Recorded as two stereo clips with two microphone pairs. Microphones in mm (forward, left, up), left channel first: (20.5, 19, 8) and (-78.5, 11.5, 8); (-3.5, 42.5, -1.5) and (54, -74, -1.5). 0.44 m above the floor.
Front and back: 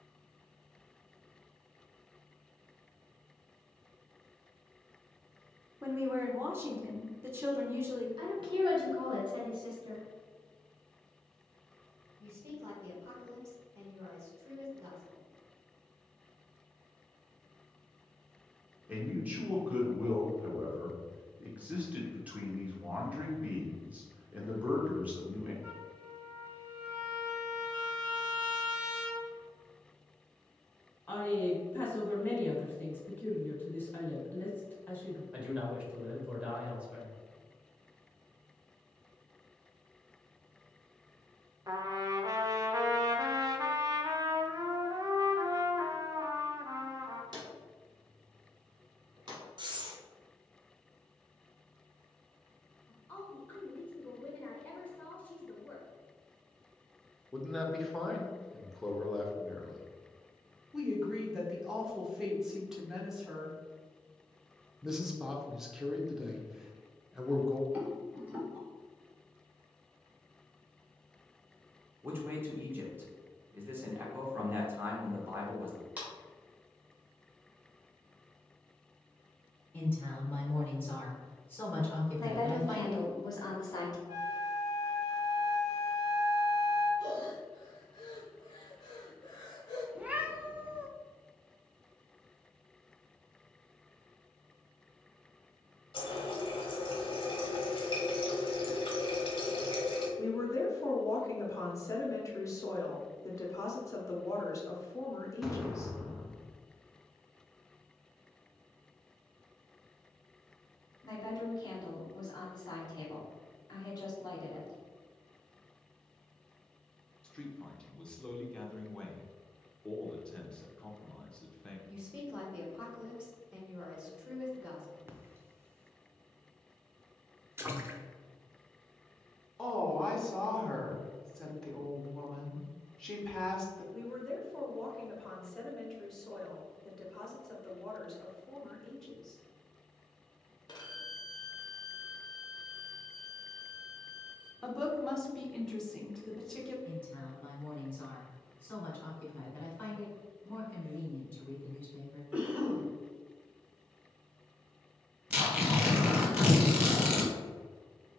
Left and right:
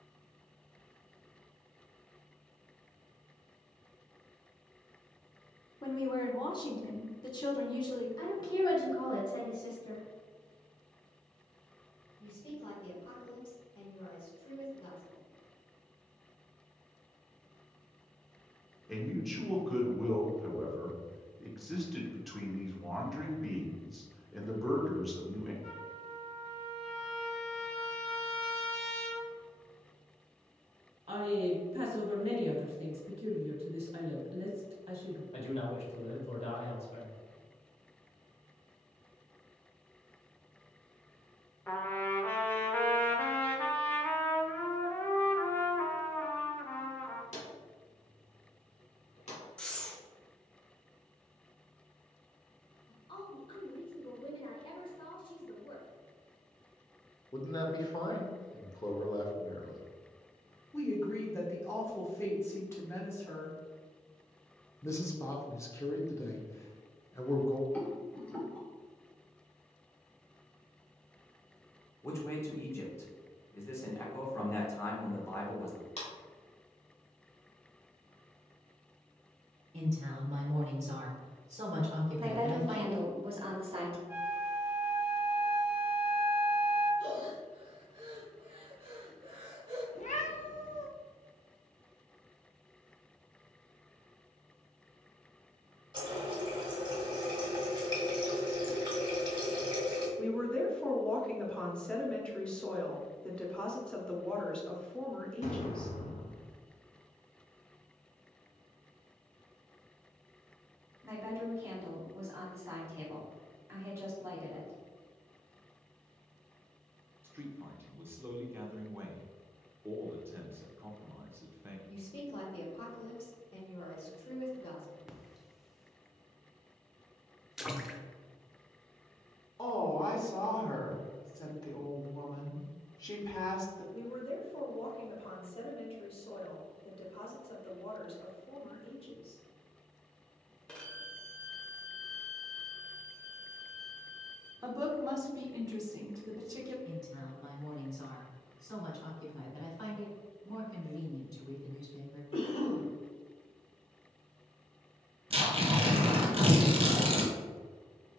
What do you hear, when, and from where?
5.8 s a woman speaking: 140° left, 0.9 m
8.2 s a woman speaking: 165° left, 1.9 m
12.2 s a woman speaking: 140° left, 1.7 m
18.9 s a man speaking: 145° right, 1.1 m
25.6 s a trumpet: 115° left, 1.7 m
31.1 s a woman speaking: 60° right, 1.6 m
35.3 s a man speaking: 110° left, 1.4 m
41.7 s a trumpet: 175° right, 0.6 m
47.3 s a drawer: 145° left, 1.9 m
49.6 s breathing: 160° right, 0.7 m
52.9 s a woman speaking: 75° left, 1.1 m
57.3 s a man speaking: 95° left, 0.8 m
60.7 s a woman speaking: 115° left, 1.2 m
64.8 s a man speaking: 110° left, 0.7 m
67.7 s a rattle: 170° left, 1.1 m
72.0 s a man speaking: 155° left, 1.0 m
76.0 s a clap: 115° left, 1.5 m
79.7 s a woman speaking: 65° right, 1.3 m
82.2 s a woman speaking: 35° right, 1.4 m
84.1 s a flute: 135° right, 1.3 m
87.0 s breathing: 30° right, 1.4 m
90.0 s a cat meowing: 110° left, 0.7 m
95.9 s a running tap: 15° right, 1.3 m
100.2 s a woman speaking: 35° left, 0.9 m
105.4 s an explosion: 95° left, 0.8 m
111.0 s a woman speaking: 10° right, 1.7 m
117.2 s a man speaking: 65° right, 0.7 m
121.9 s a woman speaking: 110° left, 1.4 m
125.1 s a splash: 145° right, 0.5 m
129.6 s a woman speaking: 85° left, 1.1 m
133.9 s a woman speaking: 90° left, 1.2 m
140.7 s a violin: 35° left, 0.9 m
144.6 s a woman speaking: 80° right, 1.0 m
146.8 s a woman speaking: 75° left, 1.9 m
152.3 s a cough: 115° left, 1.4 m
155.3 s tearing paper: 105° right, 1.7 m